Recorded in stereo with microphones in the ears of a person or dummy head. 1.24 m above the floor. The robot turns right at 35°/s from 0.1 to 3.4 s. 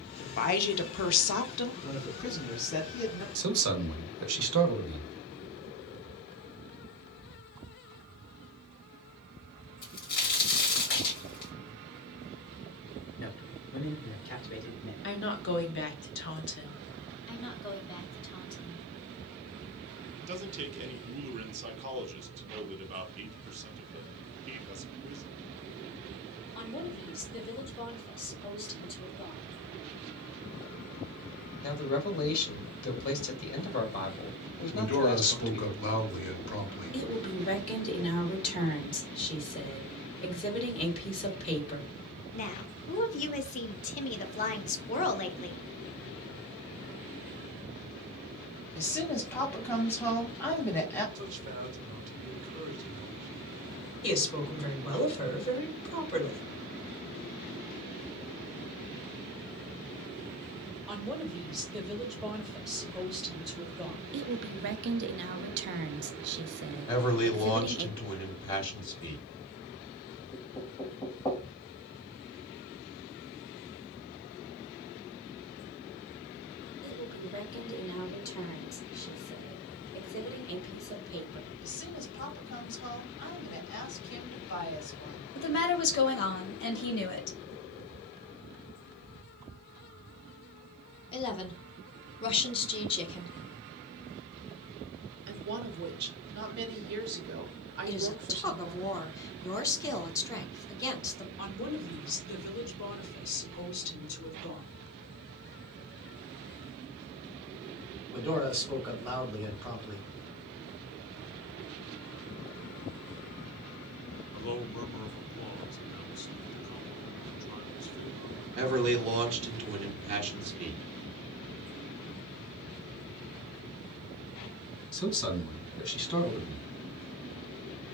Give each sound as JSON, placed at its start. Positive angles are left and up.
{"t": 0.2, "sound": "a woman speaking", "azimuth_deg": 40, "distance_m": 0.5}
{"t": 1.8, "sound": "a man speaking", "azimuth_deg": 35, "distance_m": 1.2}
{"t": 3.4, "sound": "a man speaking", "side_deg": -75, "distance_m": 0.8}
{"t": 9.8, "sound": "a crack", "side_deg": 55, "distance_m": 1.6}
{"t": 13.2, "sound": "a man speaking", "side_deg": 45, "distance_m": 1.6}
{"t": 15.0, "sound": "a woman speaking", "side_deg": 45, "distance_m": 0.6}
{"t": 17.3, "sound": "a woman speaking", "side_deg": 30, "distance_m": 1.3}
{"t": 20.3, "sound": "a man speaking", "side_deg": -40, "distance_m": 0.7}
{"t": 26.6, "sound": "a woman speaking", "side_deg": 20, "distance_m": 0.8}
{"t": 31.6, "sound": "a man speaking", "side_deg": 55, "distance_m": 1.7}
{"t": 34.7, "sound": "a man speaking", "side_deg": 60, "distance_m": 1.7}
{"t": 36.9, "sound": "a woman speaking", "side_deg": 30, "distance_m": 1.5}
{"t": 42.3, "sound": "a woman speaking", "side_deg": 40, "distance_m": 0.6}
{"t": 48.8, "sound": "a woman speaking", "side_deg": 10, "distance_m": 1.0}
{"t": 51.1, "sound": "a man speaking", "side_deg": -45, "distance_m": 1.0}
{"t": 54.0, "sound": "a woman speaking", "side_deg": 35, "distance_m": 1.8}
{"t": 60.9, "sound": "a woman speaking", "side_deg": -5, "distance_m": 0.9}
{"t": 64.1, "sound": "a woman speaking", "side_deg": -60, "distance_m": 0.5}
{"t": 66.9, "sound": "a man speaking", "side_deg": 25, "distance_m": 2.0}
{"t": 70.3, "sound": "knocking", "side_deg": 15, "distance_m": 0.7}
{"t": 76.8, "sound": "a woman speaking", "side_deg": 20, "distance_m": 1.3}
{"t": 81.6, "sound": "a woman speaking", "side_deg": 65, "distance_m": 1.7}
{"t": 85.3, "sound": "a woman speaking", "side_deg": 55, "distance_m": 0.7}
{"t": 91.1, "sound": "a woman speaking", "side_deg": 25, "distance_m": 0.6}
{"t": 95.3, "sound": "a woman speaking", "side_deg": -60, "distance_m": 1.1}
{"t": 97.9, "sound": "a woman speaking", "side_deg": 15, "distance_m": 0.6}
{"t": 101.4, "sound": "a woman speaking", "side_deg": 75, "distance_m": 1.8}
{"t": 108.1, "sound": "a man speaking", "side_deg": 0, "distance_m": 1.0}
{"t": 114.3, "sound": "a man speaking", "side_deg": 80, "distance_m": 0.7}
{"t": 118.5, "sound": "a man speaking", "side_deg": -35, "distance_m": 0.8}
{"t": 124.9, "sound": "a man speaking", "side_deg": 25, "distance_m": 2.0}